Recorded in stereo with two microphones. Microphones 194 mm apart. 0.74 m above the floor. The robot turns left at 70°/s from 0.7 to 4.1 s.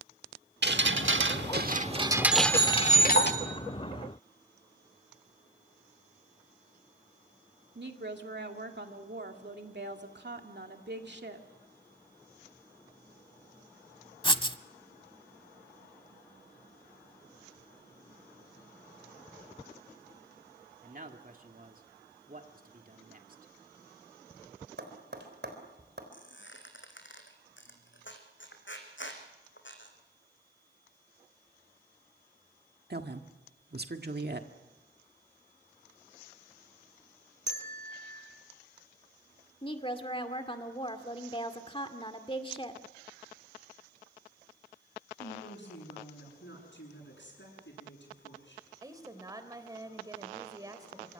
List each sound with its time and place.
0.6 s dripping: 60° right, 1.1 m; by 3.3 s 115° left, 1.1 m
2.3 s a bicycle bell: 45° left, 10 m; by 3.4 s 30° right, 10 m
7.8 s a woman speaking: 65° right (ahead or behind), 2 m
14.2 s writing: 25° left (ahead or behind), 0.8 m
20.8 s a man speaking: 45° right (ahead or behind), 2 m
24.8 s tapping: 65° right (ahead or behind), 4 m
26.1 s a squeak: 75° left (ahead or behind), 3.5 m
32.9 s a woman speaking: 55° right (ahead or behind), 1.6 m
37.5 s a bell: 40° right (ahead or behind), 3.5 m
39.6 s a woman speaking: 25° left (ahead or behind), 1.9 m
45.2 s a woman speaking: 70° left (ahead or behind), 7.5 m
48.8 s a woman speaking: 20° right (ahead or behind), 3 m